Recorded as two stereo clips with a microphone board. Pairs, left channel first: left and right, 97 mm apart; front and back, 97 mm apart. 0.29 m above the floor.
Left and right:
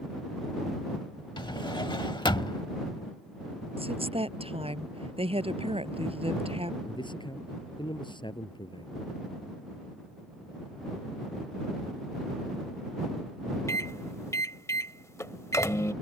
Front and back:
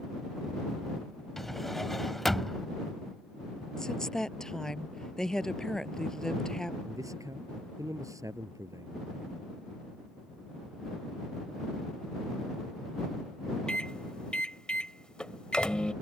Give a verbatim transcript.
Since that time, they had apparently lived happily. In this account, the number seven prevailed.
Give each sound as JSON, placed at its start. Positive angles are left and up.
{"t": 1.4, "sound": "a drawer", "azimuth_deg": 90}
{"t": 3.8, "sound": "a woman speaking", "azimuth_deg": -85}
{"t": 6.8, "sound": "a man speaking", "azimuth_deg": 125}
{"t": 13.7, "sound": "a microwave", "azimuth_deg": 75}